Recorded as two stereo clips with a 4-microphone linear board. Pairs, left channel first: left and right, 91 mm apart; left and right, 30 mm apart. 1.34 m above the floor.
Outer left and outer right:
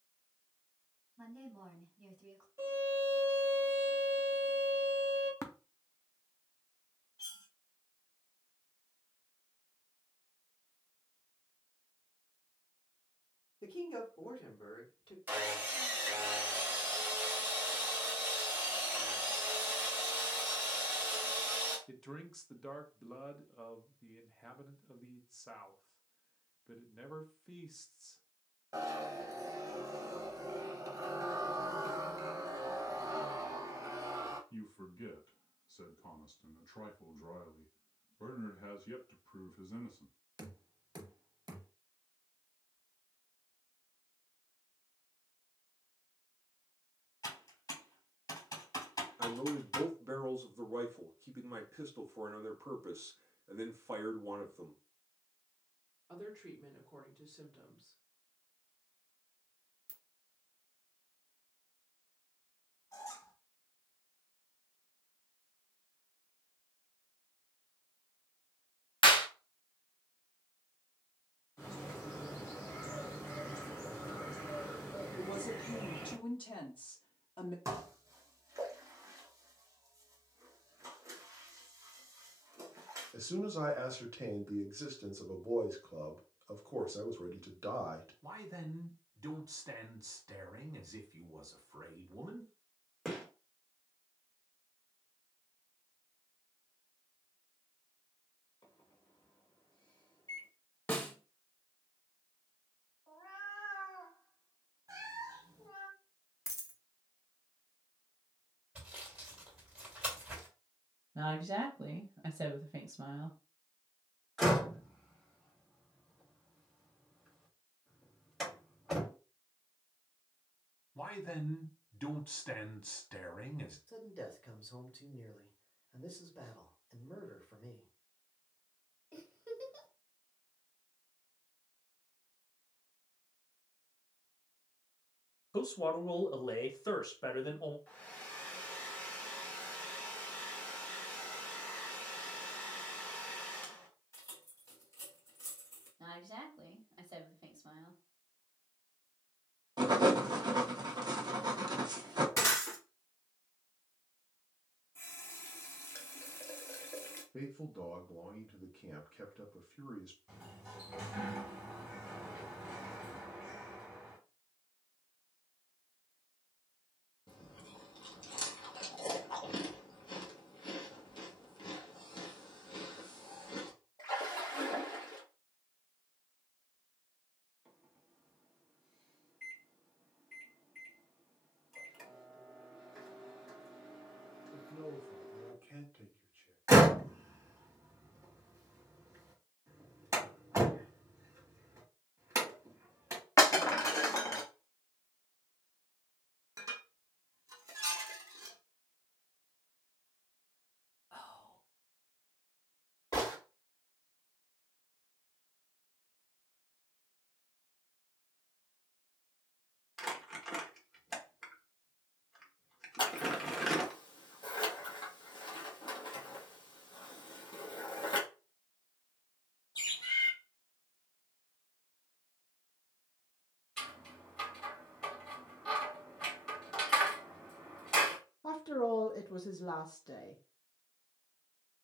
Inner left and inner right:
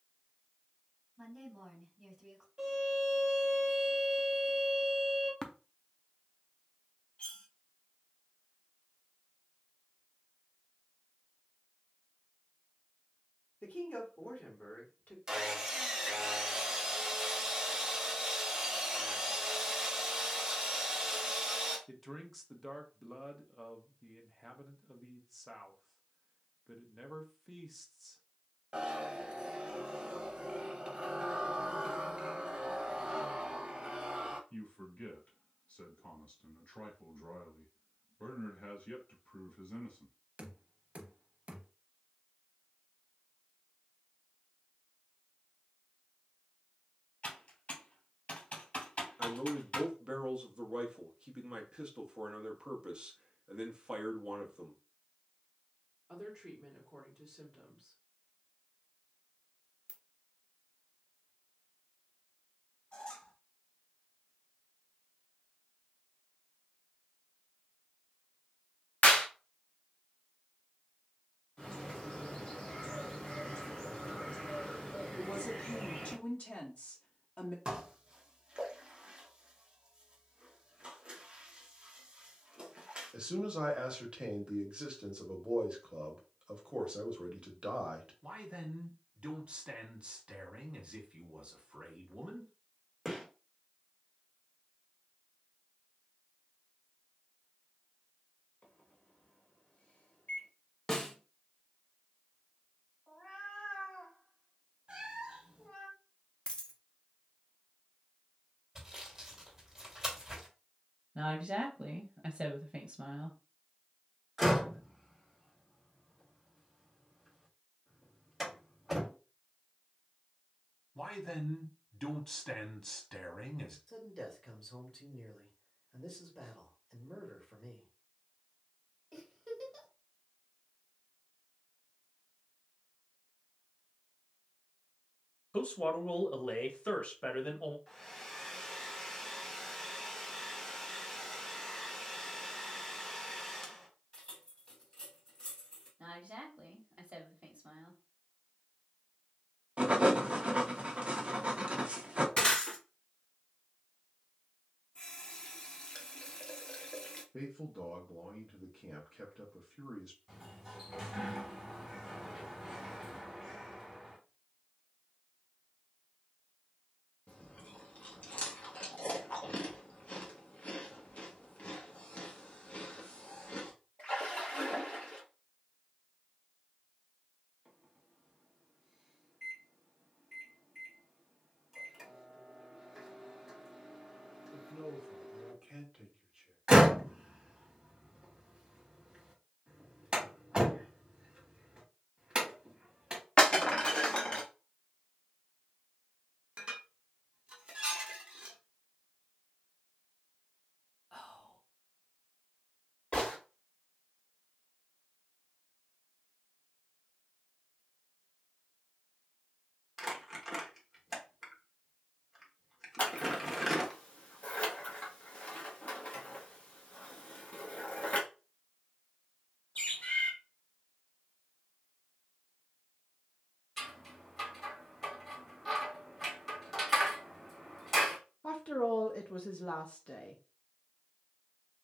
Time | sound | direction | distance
1.2 | a woman speaking | 10° right (ahead or behind) | 1.9 m
2.6 | a violin | 35° right (ahead or behind) | 0.9 m
5.4 | tapping | 35° left (ahead or behind) | 0.5 m
7.2 | cutlery clinking | 45° left (ahead or behind) | 0.7 m
13.6 | a man speaking | 80° left | 1.5 m
15.3 | sawing | 20° right (ahead or behind) | 1.2 m
21.9 | a man speaking | 5° left (ahead or behind) | 0.7 m
28.7 | a zipper | 40° right (ahead or behind) | 0.7 m
34.5 | a man speaking | 60° left (ahead or behind) | 1.9 m
40.4 | knocking | 55° right (ahead or behind) | 0.8 m
47.2 | typing on a keyboard | 50° left (ahead or behind) | 2 m
49.2 | a man speaking | 35° right (ahead or behind) | 0.8 m
56.1 | a woman speaking | 5° right (ahead or behind) | 1.6 m
59.9 | a ringtone | 55° right (ahead or behind) | 0.9 m
62.9 | a squeak | 40° left (ahead or behind) | 0.9 m
69.0 | a clap | 75° left (ahead or behind) | 0.9 m
71.6 | a bird | 40° left (ahead or behind) | 1.4 m
75.2 | a woman speaking | 75° left (ahead or behind) | 1.0 m
77.7 | dishes clattering | 40° right (ahead or behind) | 0.9 m
83.1 | a man speaking | 35° right (ahead or behind) | 1.2 m
88.2 | a man speaking | 45° right (ahead or behind) | 1.3 m
93.0 | a gunshot | 5° left (ahead or behind) | 1.8 m
98.6 | a microwave | 60° left (ahead or behind) | 0.9 m
100.9 | a snare drum | 20° left (ahead or behind) | 0.8 m
103.1 | a cat meowing | 55° left (ahead or behind) | 2.5 m
104.9 | a cat meowing | 45° right (ahead or behind) | 1.3 m
106.5 | a dropped coin | 30° left (ahead or behind) | 0.7 m
108.8 | sawing | 15° right (ahead or behind) | 1.9 m
111.2 | a woman speaking | 45° right (ahead or behind) | 0.6 m
114.4 | a door slam | centre (ahead or behind) | 1.6 m
121.0 | a man speaking | 20° left (ahead or behind) | 0.8 m
123.9 | a man speaking | 20° left (ahead or behind) | 1.7 m
129.1 | a giggle | 15° left (ahead or behind) | 1.9 m
135.5 | a man speaking | 45° left (ahead or behind) | 0.8 m
137.9 | a hair dryer | 20° left (ahead or behind) | 0.9 m
144.1 | keys jangling | 35° left (ahead or behind) | 1.9 m
146.0 | a woman speaking | 55° right (ahead or behind) | 1.1 m
149.8 | writing | 55° right (ahead or behind) | 0.6 m
152.4 | breaking glass | 35° left (ahead or behind) | 1.7 m
154.9 | a running tap | 30° left (ahead or behind) | 0.6 m
157.3 | a man speaking | centre (ahead or behind) | 0.9 m
160.3 | a sliding door | 10° right (ahead or behind) | 2 m
167.3 | chewing | 65° left (ahead or behind) | 1.0 m
174.0 | a splash | 55° left (ahead or behind) | 1.6 m
177.7 | a microwave | centre (ahead or behind) | 1.3 m
184.5 | a man speaking | 25° right (ahead or behind) | 1.3 m
186.7 | a door slam | 35° right (ahead or behind) | 1.4 m
193.4 | breaking glass | 40° left (ahead or behind) | 0.8 m
196.6 | dishes clattering | 40° right (ahead or behind) | 1.0 m
201.1 | whispering | 25° left (ahead or behind) | 1.3 m
203.1 | a gunshot | 45° left (ahead or behind) | 2 m
210.0 | crumpling | centre (ahead or behind) | 1.1 m
213.0 | scissors | 65° left (ahead or behind) | 1.0 m
219.8 | a bird | 50° left (ahead or behind) | 0.7 m
223.8 | scissors | 5° left (ahead or behind) | 1.6 m
228.4 | a woman speaking | 50° left (ahead or behind) | 0.6 m